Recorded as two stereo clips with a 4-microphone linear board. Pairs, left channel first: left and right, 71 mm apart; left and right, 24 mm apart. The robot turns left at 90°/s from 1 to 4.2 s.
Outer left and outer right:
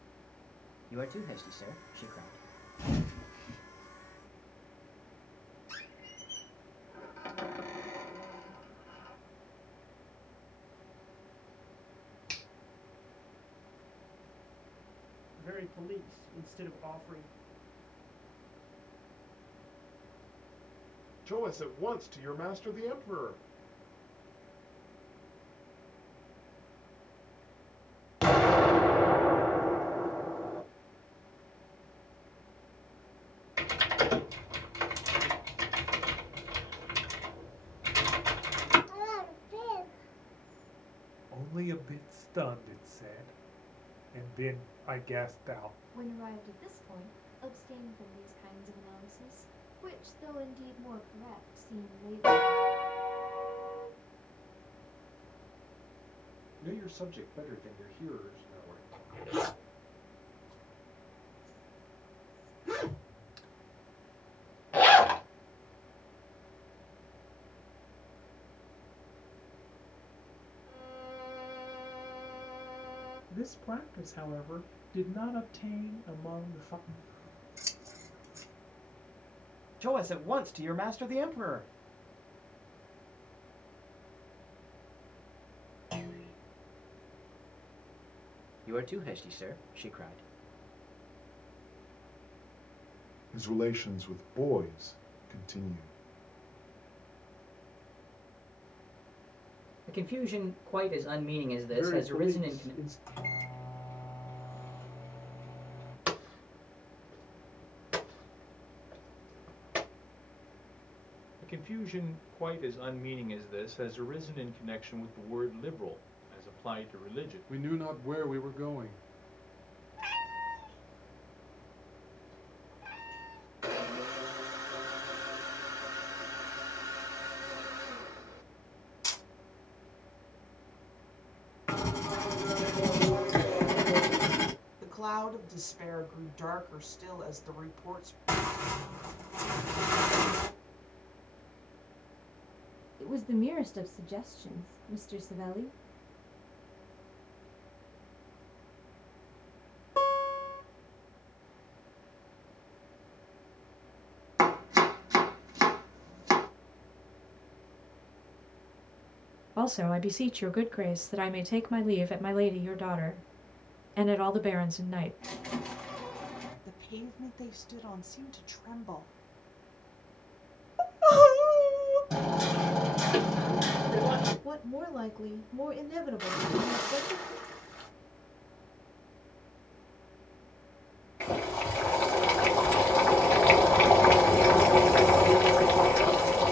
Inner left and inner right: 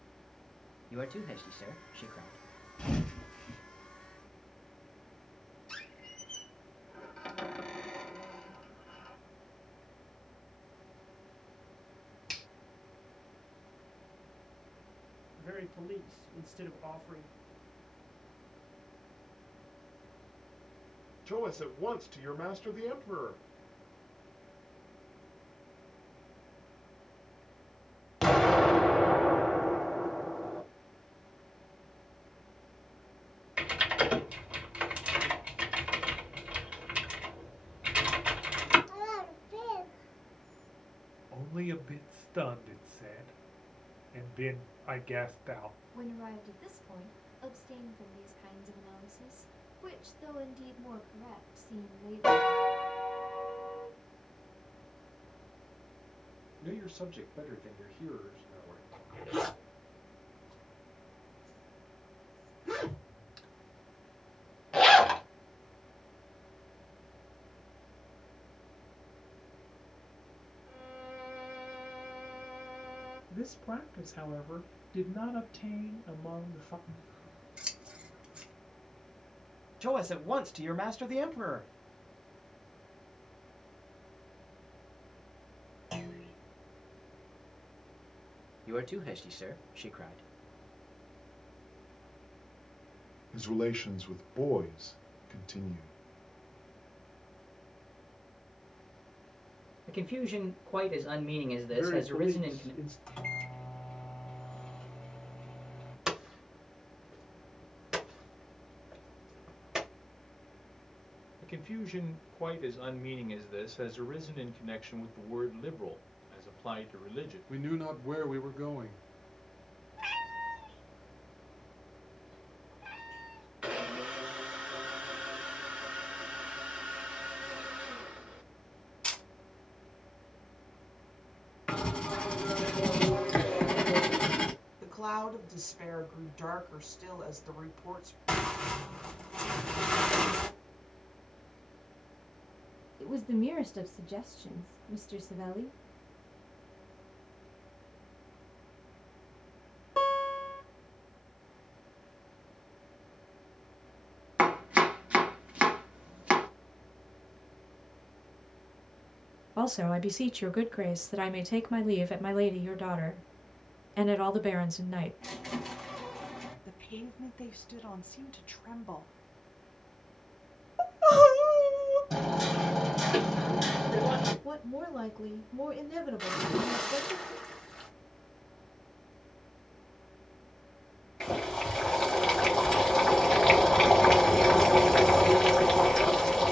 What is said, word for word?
"You are too hasty, sir," she cried. Very police, instead of offering. "Show us at once to your master the Emperor." "Only a bit stunned," it said, and then I gasped out. When arrived at this point, abstaining from these kinds of analysis, which, though indeed more correct, seem later. Know your subject better than your hearers, Mallory. This practice, however, did not obtain among the fu- "Show us at once to your master the Emperor." "You are too hasty, sir," she cried. His relations with boys continued. A confusion quite as unmeaning as this Very has arisen in... Con- A confusion quite as unmeaning as this has arisen in connection with the word liberal, as applied to religion. We knew not where we were going. The cloud of despair grew darker still as the reports... It was the merest of suggestions, Mister Savelli. Also, I beseech your good grace that I may take my leave at my lady your daughter, and at all the barons and knights. The pavement they stood on seemed to tremble. What more likely, more inevitable than such a...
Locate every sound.
0.9 s a man speaking: 145° left, 0.6 m; by 2.4 s 15° left, 0.6 m
2.8 s a thud: 40° left (ahead or behind), 1.2 m; by 3.6 s centre (ahead or behind), 1.2 m
5.7 s a squeak: 35° left (ahead or behind), 0.8 m
12.3 s a finger snap: 10° left (ahead or behind), 0.9 m
15.4 s a man speaking: 25° right (ahead or behind), 0.7 m
21.3 s a man speaking: 15° left (ahead or behind), 1.1 m
28.2 s an explosion: 5° left (ahead or behind), 0.9 m
33.6 s typing on a keyboard: 55° right (ahead or behind), 1.0 m
38.9 s a child speaking: 20° left (ahead or behind), 0.7 m
41.3 s a man speaking: 55° right (ahead or behind), 0.6 m
45.9 s a woman speaking: 25° right (ahead or behind), 1.2 m
52.2 s a piano: 15° left (ahead or behind), 0.6 m
56.6 s a man speaking: 25° right (ahead or behind), 0.8 m
58.9 s a zipper: 5° left (ahead or behind), 0.8 m
64.7 s a zipper: 25° left (ahead or behind), 0.7 m
70.7 s a violin: 85° right, 1.1 m
73.3 s a woman speaking: 35° left (ahead or behind), 0.9 m
76.9 s scissors: 40° right (ahead or behind), 0.5 m
79.8 s a man speaking: 25° right (ahead or behind), 0.6 m
85.9 s a clunk: 15° right (ahead or behind), 1.2 m
88.7 s a man speaking: 20° right (ahead or behind), 0.6 m
93.3 s a man speaking: 35° left (ahead or behind), 0.7 m
99.9 s a man speaking: 25° right (ahead or behind), 0.9 m
101.7 s a man speaking: 50° left (ahead or behind), 0.8 m
103.1 s a microwave: 35° left (ahead or behind), 0.7 m
106.1 s hammering: 20° right (ahead or behind), 1.1 m
111.4 s a man speaking: 15° left (ahead or behind), 0.7 m
117.5 s a man speaking: 20° right (ahead or behind), 0.7 m
120.0 s a cat meowing: 20° right (ahead or behind), 1.1 m
123.6 s a blender: 50° right (ahead or behind), 1.2 m
129.0 s a camera shutter: 50° left (ahead or behind), 0.6 m
131.7 s writing: 40° left (ahead or behind), 0.7 m
134.8 s a woman speaking: 5° right (ahead or behind), 1.1 m
138.3 s tearing paper: 30° left (ahead or behind), 0.9 m
143.0 s a woman speaking: 10° right (ahead or behind), 0.5 m
150.0 s a guitar: 35° left (ahead or behind), 1.1 m
154.4 s chopping: 60° right (ahead or behind), 0.7 m
159.6 s a woman speaking: 15° right (ahead or behind), 0.5 m
165.2 s a squeak: 10° left (ahead or behind), 0.6 m
166.7 s a woman speaking: 70° left (ahead or behind), 0.6 m
170.8 s crying: centre (ahead or behind), 0.6 m
172.1 s hammering: 5° right (ahead or behind), 0.9 m
174.4 s a woman speaking: centre (ahead or behind), 0.8 m
176.2 s a splash: 20° left (ahead or behind), 0.9 m
181.2 s boiling: 20° left (ahead or behind), 1.1 m